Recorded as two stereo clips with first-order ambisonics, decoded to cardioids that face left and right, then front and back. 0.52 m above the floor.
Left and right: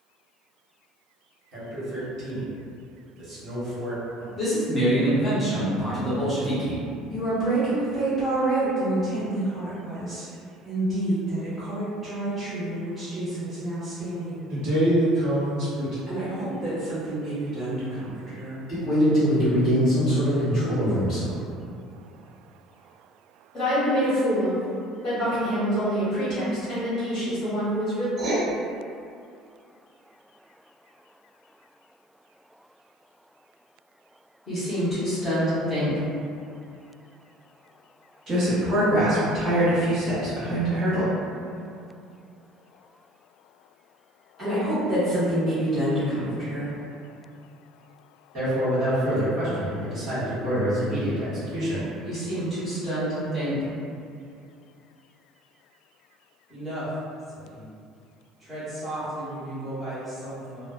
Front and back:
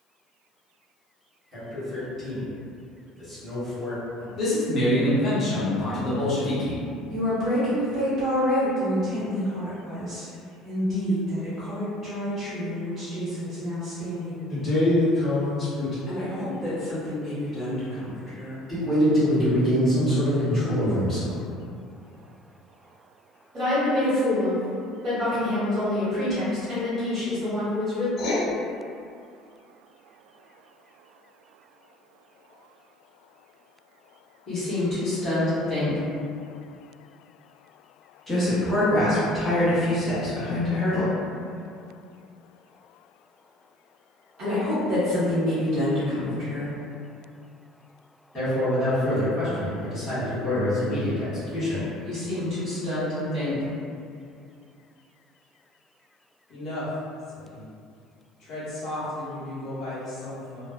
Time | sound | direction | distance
1.5 | a man speaking | 105° right | 1.3 m
4.4 | a man speaking | 25° left | 0.7 m
7.1 | a woman speaking | 175° left | 1.2 m
8.8 | a woman speaking | 165° right | 0.6 m
14.5 | a man speaking | 70° right | 1.0 m
16.1 | a woman speaking | 95° right | 1.0 m
18.7 | a man speaking | 120° left | 1.3 m
23.5 | a woman speaking | 125° left | 1.5 m
28.2 | writing | 40° right | 0.7 m
34.5 | a woman speaking | 35° left | 1.2 m
38.3 | a woman speaking | 85° right | 0.7 m
44.4 | a woman speaking | 160° right | 0.9 m
48.3 | a man speaking | 65° right | 1.5 m
52.0 | a woman speaking | 170° right | 1.7 m
56.5 | a woman speaking | 15° right | 0.8 m